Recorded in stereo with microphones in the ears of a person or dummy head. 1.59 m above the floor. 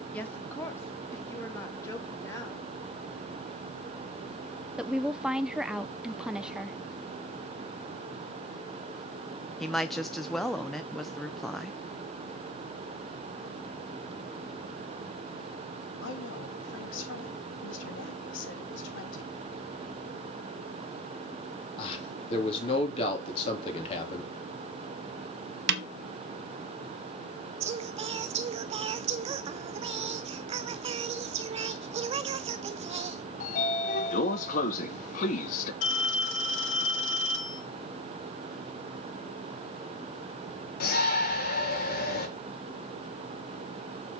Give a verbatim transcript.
Yes, of course, if you are not joking now. That we will find her out and punish her. He might just as well own it, was the reply. I know, Frank's right, Mister Knight, said Mister Benton. Ah, there was no doubt that something had happened. Jingle bells, jingle bells, jingle all the way. Oh, what fun it is to ride in a one-horse open sleigh. Doors closing. Please stay.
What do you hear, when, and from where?
0.1 s a woman speaking: 10° left (ahead or behind), 1.5 m; by 2.7 s 20° left (ahead or behind), 3 m
4.8 s a woman speaking: 5° right (ahead or behind), 0.7 m
9.6 s a woman speaking: 5° left (ahead or behind), 0.9 m
16.0 s a woman speaking: 80° left, 5.5 m
21.8 s a man speaking: 35° left (ahead or behind), 3.5 m
25.7 s a snare drum: 65° right (ahead or behind), 0.7 m
27.6 s singing: 30° right (ahead or behind), 0.6 m
33.4 s a sliding door: 45° left (ahead or behind), 1.2 m
35.8 s a phone ringing: 80° left, 5 m
40.8 s a shout: 55° left (ahead or behind), 1.9 m